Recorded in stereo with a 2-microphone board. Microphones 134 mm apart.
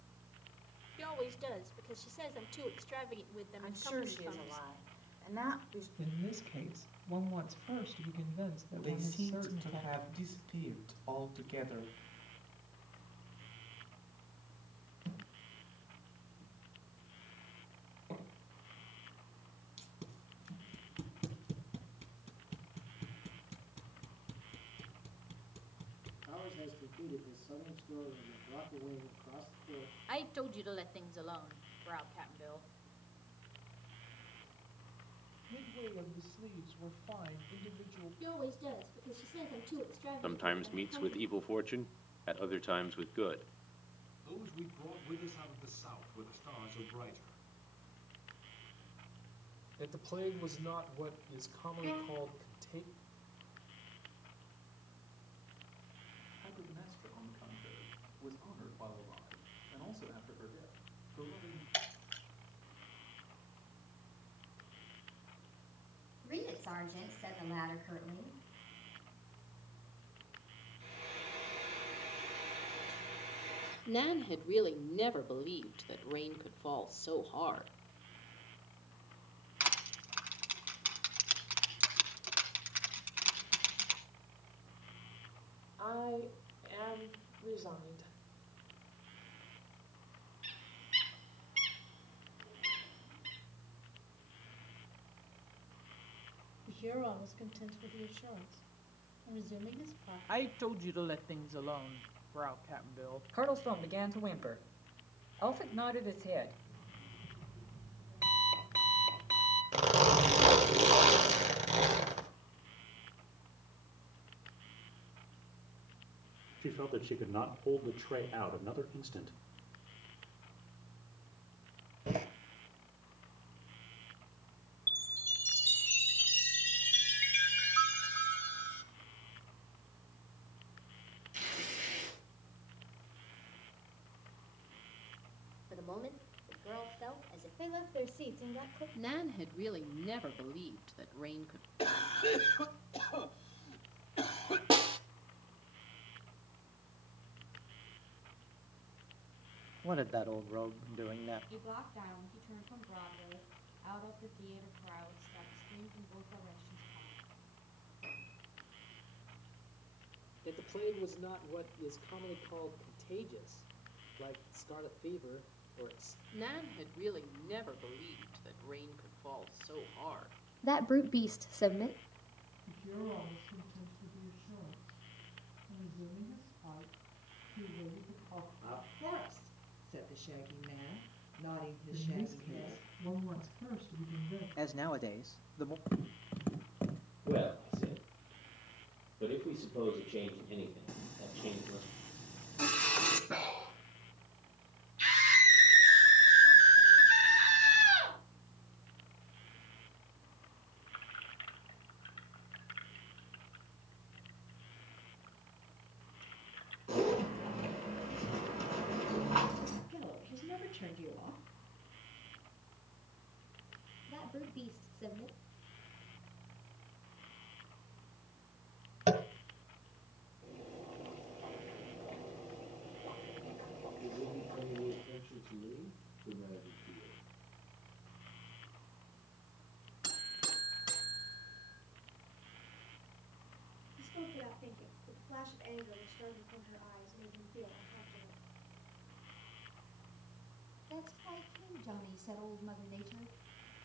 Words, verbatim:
She always does, because she says I'm too extravagant with them I'm in sure company she is a funds. lie. And that is In this case, one wants first to be convinced that They one is seemed certain to have factors. disappeared altogether. Powers has completed his southern storeroom a block away across the floor. I told you to let things alone, growled Captain Bill. Midway of the sleeves were fine individual. She always does, because she says I'm too extravagant. Sometimes meets with evil fortune, at other times with good. Those we brought with us out of the south where the stars are brighter. Yet the plague was not what is commonly called contagious. Clytemnestra, on the contrary, was honored while alive, and also after her death, for loving... Read it, Sergeant, said the latter curtly. Nan had really never believed that rain could fall so hard. I am resigned. Giron was content with the assurance, and resuming his pipe. I told you to let things alone, growled Captain Bill. Colonel Stone began to whimper. Elphick nodded his head. She felt that she could not hold the tray out another instant. For the moment, the girls felt as if they left their seats and got cooked. Nan had really never believed that rain could... What had that old rogue been doing now? A block down, he turned from Broadway. Out of the theater crowds that streamed in both directions past. Yet the plague was not what is commonly called contagious, like scarlet fever or... Ex- Nan had really never believed that rain could fall so hard. That brute beast, submit. Giron was content with the assurance, and resuming his pipe, he waited the call. Of course, said the Shaggy Man, nodding his In shaggy this case, head. One wants first to be convinced. As nowadays, the more... Well, I said, but if we suppose a change in anything, that change must... Turned you off. That brute beast, submit. It wouldn't bring any attention to me, demanded Theo. He spoke without thinking, but the flash of anger which started from her eyes made him feel uncomfortable. That's quite true, Johnny, said Old Mother Nature.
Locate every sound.
1.0 s a woman speaking: centre (ahead or behind), 1.5 m
3.6 s a woman speaking: 20° right (ahead or behind), 2.5 m
6.0 s a woman speaking: 60° right (ahead or behind), 2.5 m
8.8 s a man speaking: 45° right (ahead or behind), 3.5 m
15.1 s a thud: 80° right, 7.5 m
19.8 s tape being pulled: 55° right (ahead or behind), 2.5 m
26.3 s a man speaking: 40° right (ahead or behind), 8 m
30.1 s a woman speaking: 5° right (ahead or behind), 1.3 m
35.5 s a woman speaking: 40° right (ahead or behind), 2.5 m
38.2 s a woman speaking: 40° right (ahead or behind), 5.5 m
40.2 s a man speaking: 5° left (ahead or behind), 0.7 m
44.2 s a man speaking: 15° right (ahead or behind), 4 m
49.8 s a man speaking: 30° right (ahead or behind), 2.5 m
51.8 s a violin: 80° right, 4.5 m
56.4 s a man speaking: 30° right (ahead or behind), 3.5 m
61.7 s breaking glass: 15° left (ahead or behind), 1.5 m
66.2 s a woman speaking: 15° right (ahead or behind), 4 m
70.8 s frying: 55° right (ahead or behind), 6.5 m
73.9 s a woman speaking: 50° left (ahead or behind), 0.9 m
79.6 s crushing: 15° right (ahead or behind), 2.0 m
85.8 s a woman speaking: 35° right (ahead or behind), 4.5 m
90.4 s a bird: 70° right (ahead or behind), 3.5 m
96.7 s a woman speaking: 75° right (ahead or behind), 2.5 m
100.3 s a woman speaking: 20° right (ahead or behind), 0.7 m
103.3 s a man speaking: 25° right (ahead or behind), 1.9 m
106.7 s an alarm clock: 30° right (ahead or behind), 4 m
109.7 s a zipper: 60° right (ahead or behind), 1.5 m
116.6 s a man speaking: 35° right (ahead or behind), 1.5 m
122.1 s a door slam: 75° right (ahead or behind), 1.5 m
124.9 s a chime: 15° left (ahead or behind), 2.5 m
131.3 s tearing paper: 80° right, 5.5 m
135.7 s a woman speaking: 10° right (ahead or behind), 1.9 m
137.6 s a woman speaking: 45° right (ahead or behind), 1.7 m
138.9 s a woman speaking: centre (ahead or behind), 1.0 m
141.8 s a cough: 45° left (ahead or behind), 1.2 m
144.7 s a snare drum: 40° right (ahead or behind), 0.9 m
149.8 s a man speaking: 30° right (ahead or behind), 0.7 m
151.5 s a woman speaking: 60° right (ahead or behind), 5 m
158.0 s a piano: 70° right (ahead or behind), 7.5 m
160.4 s a man speaking: 50° left (ahead or behind), 0.9 m
166.3 s a woman speaking: 10° right (ahead or behind), 1.7 m
170.6 s a woman speaking: 25° left (ahead or behind), 0.8 m
172.7 s a woman speaking: 65° right (ahead or behind), 4 m
178.6 s a woman speaking: 65° right (ahead or behind), 6.5 m
181.9 s a woman speaking: 15° right (ahead or behind), 5.5 m
184.6 s a man speaking: 30° left (ahead or behind), 0.7 m
185.9 s tapping: 15° left (ahead or behind), 1.5 m
187.2 s a man speaking: 65° right (ahead or behind), 9 m
190.9 s singing: 10° left (ahead or behind), 2 m
193.3 s breathing: 10° right (ahead or behind), 5.5 m
195.0 s a scream: 75° right (ahead or behind), 4.5 m
200.9 s keys jangling: 40° left (ahead or behind), 1.6 m
206.9 s a zipper: 55° right (ahead or behind), 6.5 m
209.9 s a woman speaking: 80° right, 6.5 m
214.1 s a woman speaking: 10° right (ahead or behind), 5.5 m
219.1 s tapping: 60° right (ahead or behind), 1.6 m
220.4 s boiling: 70° right (ahead or behind), 10 m
224.0 s a man speaking: 60° right (ahead or behind), 9 m
230.0 s a buzzer: 35° right (ahead or behind), 4.5 m
234.0 s a woman speaking: 85° right, 10 m
240.9 s a woman speaking: 30° right (ahead or behind), 3.5 m